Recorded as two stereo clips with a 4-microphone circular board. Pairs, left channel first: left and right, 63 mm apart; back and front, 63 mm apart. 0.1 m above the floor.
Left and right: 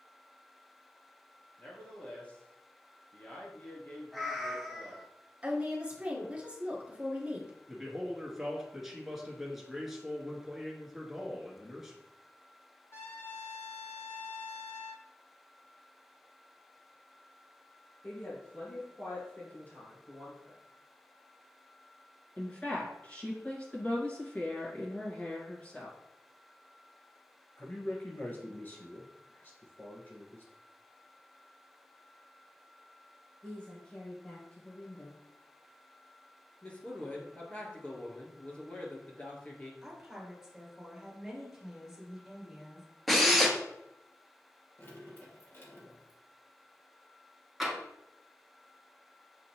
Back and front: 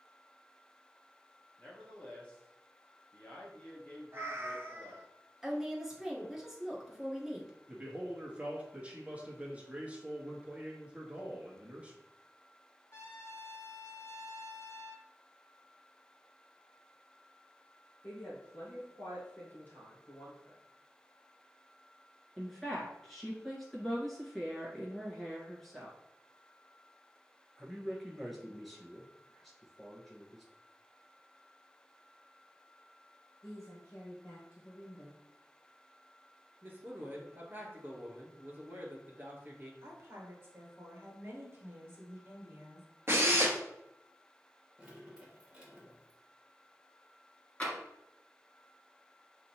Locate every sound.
1.6 s a man speaking: 135° left, 1.4 m
4.1 s a cat meowing: 5° left, 0.9 m
5.4 s a woman speaking: 70° right, 1.2 m
7.7 s a man speaking: 10° right, 1.2 m
12.9 s a trumpet: 135° left, 0.8 m
18.0 s a woman speaking: 135° left, 1.8 m
22.4 s a woman speaking: 100° left, 1.6 m
27.6 s a man speaking: 95° left, 1.2 m
33.4 s a woman speaking: 140° left, 1.8 m
36.6 s a man speaking: 35° left, 1.4 m
39.8 s a woman speaking: 10° right, 1.8 m
43.1 s a drill: straight ahead, 1.1 m
44.8 s dripping: 70° left, 2.5 m
47.6 s tapping: 170° right, 1.6 m